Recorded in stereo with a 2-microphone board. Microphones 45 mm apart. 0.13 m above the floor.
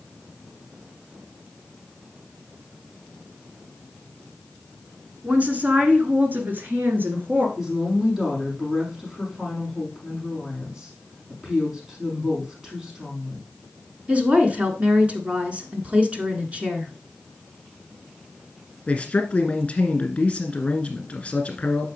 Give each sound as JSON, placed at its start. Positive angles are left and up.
{"t": 5.2, "sound": "a woman speaking", "side_deg": -30, "distance_m": 1.4}
{"t": 7.6, "sound": "a woman speaking", "side_deg": -15, "distance_m": 5.0}
{"t": 14.1, "sound": "a woman speaking", "side_deg": -30, "distance_m": 1.3}
{"t": 18.9, "sound": "a man speaking", "side_deg": 25, "distance_m": 1.6}